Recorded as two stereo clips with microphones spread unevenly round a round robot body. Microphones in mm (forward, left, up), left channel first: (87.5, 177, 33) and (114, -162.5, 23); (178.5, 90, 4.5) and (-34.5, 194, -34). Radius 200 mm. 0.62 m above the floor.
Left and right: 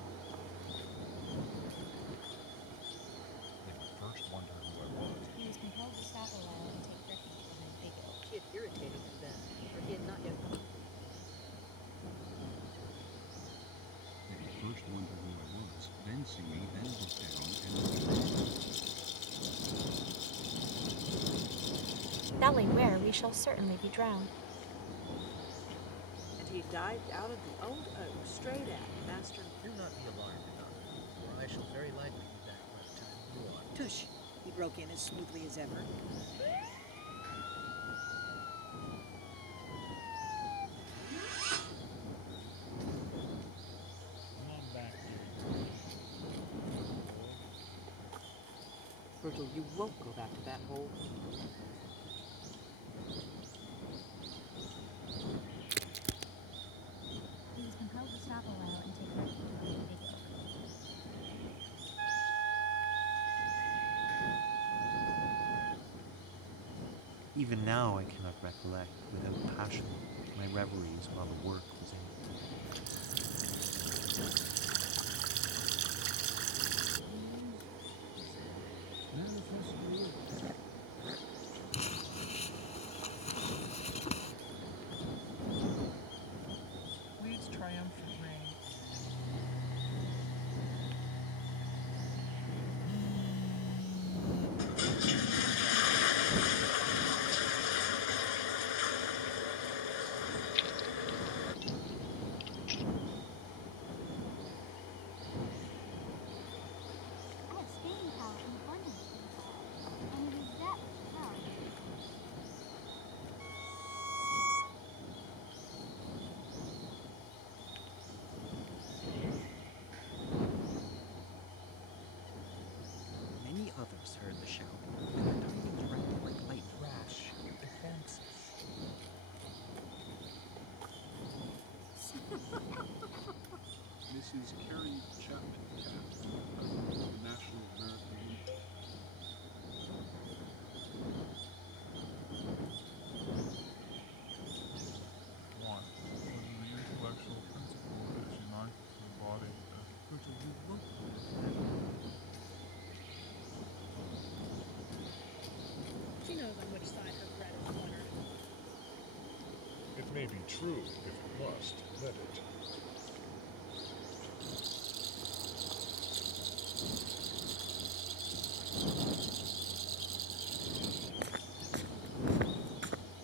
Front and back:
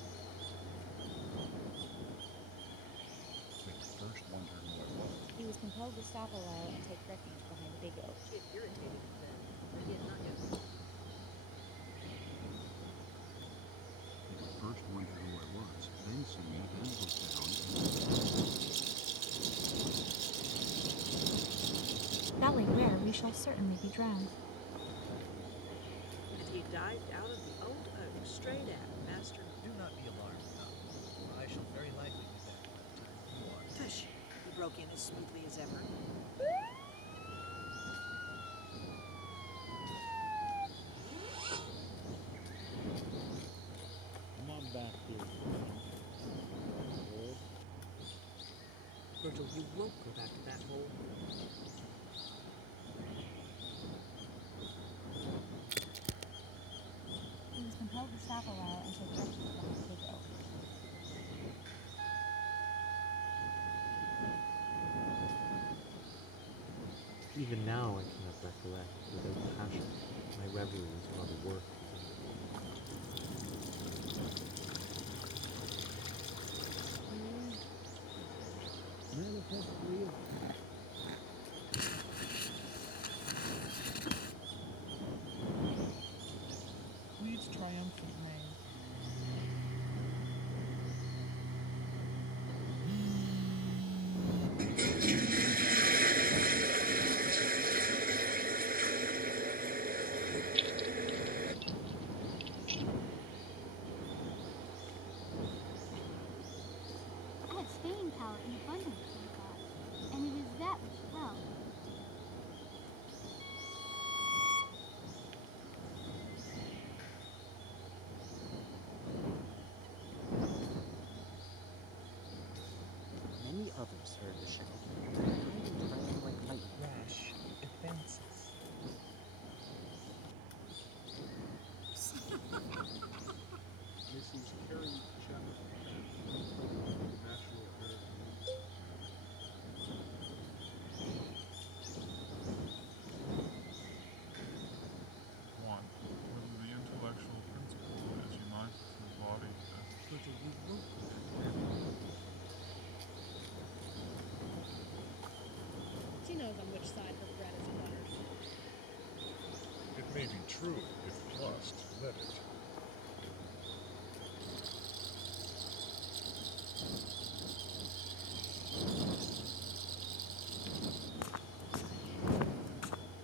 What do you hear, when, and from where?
3.6 s a man speaking: 115° left
5.4 s a woman speaking: 70° left
8.2 s a man speaking: 5° left
10.5 s a drawer: 45° left
14.3 s a man speaking: 150° right
16.8 s a rattle: 155° left
22.4 s a woman speaking: 75° right
26.4 s a woman speaking: 10° left
29.6 s a man speaking: 35° right
33.8 s a man speaking: 30° right
36.4 s a siren: 55° left; by 40.7 s 75° left
40.8 s a zipper: 135° right
44.4 s a man speaking: 85° left
49.2 s a woman speaking: 170° right
55.7 s a crack: 150° right
57.6 s a woman speaking: 45° left
62.0 s a flute: 145° right
67.3 s a man speaking: 105° right
72.6 s a running tap: 100° right
77.1 s a man speaking: 140° right
80.2 s chewing: 170° right
81.7 s crumpling: 25° left
87.2 s a woman speaking: 90° left
88.7 s a microwave: 125° left
92.8 s a phone buzzing: 115° left
94.6 s a toilet flushing: 100° left
100.5 s keys jangling: 90° left
107.5 s a woman speaking: 60° left
113.4 s a violin: straight ahead
123.3 s a man speaking: 105° left
126.8 s a woman speaking: 105° left
131.9 s a giggle: straight behind
134.1 s a man speaking: 70° right
138.5 s a cowbell: 80° left
145.6 s a man speaking: 145° left
150.1 s a woman speaking: 145° left
156.2 s a woman speaking: 30° left
160.0 s a man speaking: 30° left
164.4 s a rattle: 145° right
171.2 s footsteps: 25° right; by 173.0 s 30° right